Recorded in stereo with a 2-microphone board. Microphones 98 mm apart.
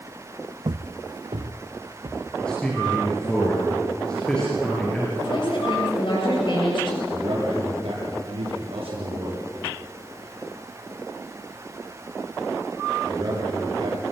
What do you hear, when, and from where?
0.7 s footsteps: 50° right (ahead or behind), 0.7 m; by 2.3 s 75° right (ahead or behind), 3 m
2.4 s a man speaking: 10° left (ahead or behind), 6 m
5.2 s a woman speaking: 55° left (ahead or behind), 7.5 m
7.1 s a man speaking: 75° right (ahead or behind), 8.5 m
13.1 s a man speaking: 50° right (ahead or behind), 6.5 m